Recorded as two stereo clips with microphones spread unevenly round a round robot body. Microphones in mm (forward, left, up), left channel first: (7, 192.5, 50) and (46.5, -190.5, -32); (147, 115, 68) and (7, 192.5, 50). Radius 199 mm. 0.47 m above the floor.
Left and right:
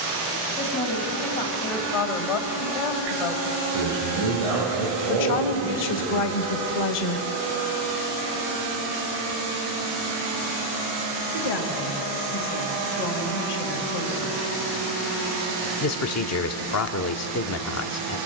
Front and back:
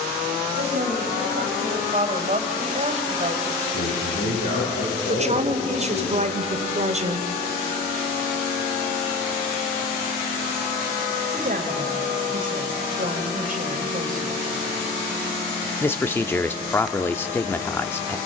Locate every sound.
0.6 s a woman speaking: 175° left, 3.5 m
1.9 s a woman speaking: 110° left, 3 m
3.7 s a man speaking: 75° right, 10 m
5.1 s a woman speaking: 115° left, 2 m
11.3 s a woman speaking: 130° left, 2.5 m
15.8 s a man speaking: 50° left, 0.9 m